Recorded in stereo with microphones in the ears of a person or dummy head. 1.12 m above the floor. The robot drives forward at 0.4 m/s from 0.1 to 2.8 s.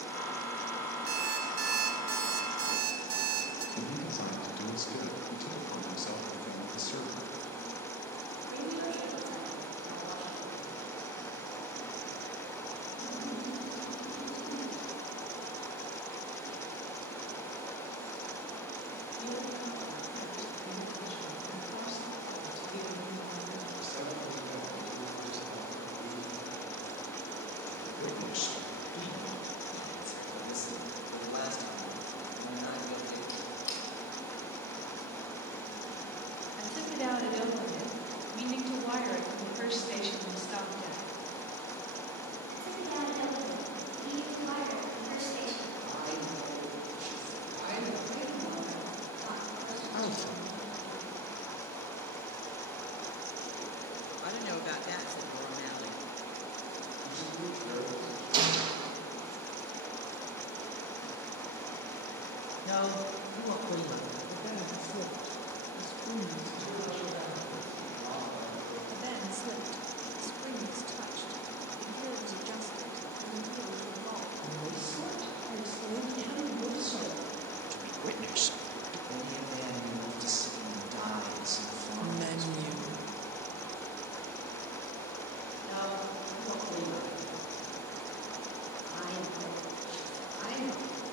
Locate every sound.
1.1 s an alarm clock: 55° right (ahead or behind), 2 m; by 3.7 s 70° right (ahead or behind), 1.7 m
3.8 s a man speaking: 50° left (ahead or behind), 0.8 m
8.5 s a woman speaking: 80° right, 2.5 m
13.0 s a splash: 55° left (ahead or behind), 1.5 m
19.2 s a woman speaking: 40° left (ahead or behind), 1.7 m
23.8 s a man speaking: 35° right (ahead or behind), 2 m
27.7 s a woman speaking: 60° left (ahead or behind), 1.5 m
30.4 s a man speaking: 75° left (ahead or behind), 1.5 m
33.3 s a squeak: 20° left (ahead or behind), 1.6 m
36.6 s a woman speaking: 5° left (ahead or behind), 1.9 m
42.5 s a woman speaking: 55° right (ahead or behind), 3 m
45.8 s a woman speaking: 45° right (ahead or behind), 3 m
48.1 s a woman speaking: 25° right (ahead or behind), 3 m
49.9 s a man speaking: 50° left (ahead or behind), 0.7 m
54.2 s a woman speaking: 55° left (ahead or behind), 0.6 m
57.0 s a man speaking: 15° right (ahead or behind), 2 m
58.3 s a gunshot: 20° right (ahead or behind), 0.8 m
62.6 s a man speaking: 60° left (ahead or behind), 0.6 m
64.3 s a woman speaking: 30° left (ahead or behind), 0.6 m
66.5 s a man speaking: 30° right (ahead or behind), 3 m
68.9 s a woman speaking: 15° right (ahead or behind), 0.7 m
74.4 s a woman speaking: 5° right (ahead or behind), 1.5 m
77.7 s a woman speaking: 45° right (ahead or behind), 0.7 m
79.1 s a man speaking: 20° right (ahead or behind), 1.4 m
82.0 s a woman speaking: 55° right (ahead or behind), 0.5 m
85.7 s a man speaking: 40° left (ahead or behind), 1.7 m
88.8 s a woman speaking: 5° left (ahead or behind), 1.3 m